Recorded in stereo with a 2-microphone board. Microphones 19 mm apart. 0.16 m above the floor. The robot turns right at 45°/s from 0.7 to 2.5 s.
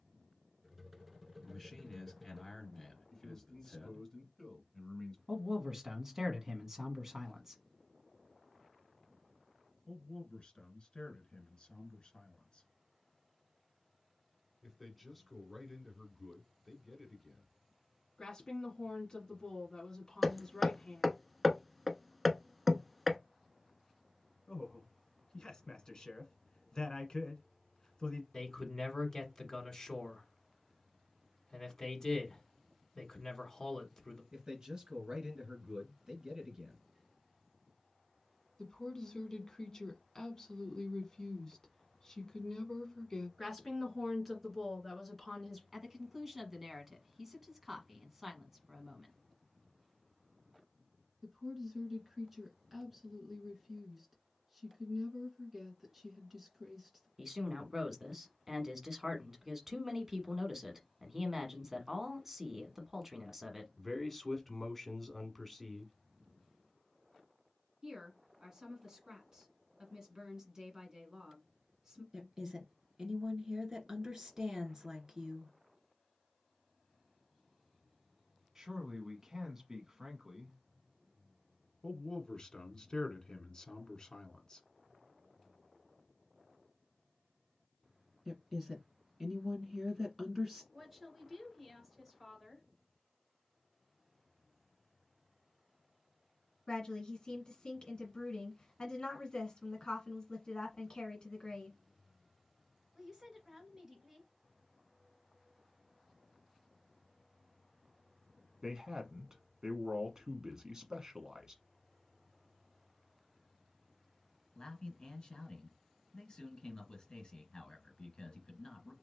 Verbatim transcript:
The machine is an Iron Man, He feels indisposed and ill and remains. Old Wolverstone stared at him in somber silence. Old Wolverstone stared at him in somber silence. If they just go right into her good, they get it again. Grasping the horns of the bull that was upon his right hand. Oh, yes, Master Sheriff, that I could. Though the they could never get the gun ashore. And if they did, they could never haul it through the... If they just go right into her good, they get it again. The poor deserted creature absolutely refused. She could never forget. Grasping the horns of the bull that was upon his... At the conclusion of the narrative, he sipped his coffee in silence for a moment. The poor deserted creature absolutely refused. She could never forget that she had disgraced... He soon outgrows this, and is disheartened because too many people notice it, and he imagines that all see the paltriness of it. Very swift motions unperceived. Here are some of the scraps of Miss Burns' day-by-day log. Sm there isn't anyone here that understands like you. Surely we can speak frankly. Old Wolverstone stared at him in somber silence. There isn't anyone here that understands. What shall we do? He asked his father. Gradually he seemed to sink into brooding and did not resist when the coffin was lifted up and carried to the grave. Will you send it round immediately? They hadn't. They were all too busy specializing. Laughing and shouting. They soon came up with Stacy, however, because he could not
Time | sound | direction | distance
1.4 | a man speaking | 20° right | 2.5 m
3.1 | a man speaking | 25° left (ahead or behind) | 1.4 m
5.3 | a man speaking | 20° right (ahead or behind) | 1.1 m
9.9 | a man speaking | 50° left (ahead or behind) | 1.7 m
14.6 | a man speaking | 5° right (ahead or behind) | 1.6 m
18.2 | a woman speaking | 25° left (ahead or behind) | 1.3 m
20.2 | hammering | centre (ahead or behind) | 0.7 m
24.5 | a man speaking | 40° left (ahead or behind) | 1.5 m
28.3 | a man speaking | 25° left (ahead or behind) | 1.2 m
34.3 | a man speaking | 35° right (ahead or behind) | 1.8 m
38.6 | a woman speaking | 30° left (ahead or behind) | 1.2 m
43.4 | a woman speaking | centre (ahead or behind) | 2 m
45.7 | a woman speaking | 10° right (ahead or behind) | 1.3 m
51.2 | a woman speaking | 10° right (ahead or behind) | 2 m
57.2 | a woman speaking | 20° right (ahead or behind) | 1.2 m
63.8 | a man speaking | 5° left (ahead or behind) | 1.3 m
67.8 | a woman speaking | 30° right (ahead or behind) | 1.9 m
72.1 | a woman speaking | 25° right (ahead or behind) | 1.9 m
78.5 | a man speaking | 20° right (ahead or behind) | 1.1 m
81.8 | a man speaking | 35° left (ahead or behind) | 1.3 m
88.2 | a woman speaking | 5° right (ahead or behind) | 1.9 m
90.7 | a woman speaking | 5° right (ahead or behind) | 2.5 m
96.7 | a woman speaking | 40° left (ahead or behind) | 1.6 m
103.0 | a woman speaking | 15° right (ahead or behind) | 2.5 m
108.6 | a man speaking | 35° right (ahead or behind) | 1.2 m
114.5 | a man speaking | 45° left (ahead or behind) | 1.9 m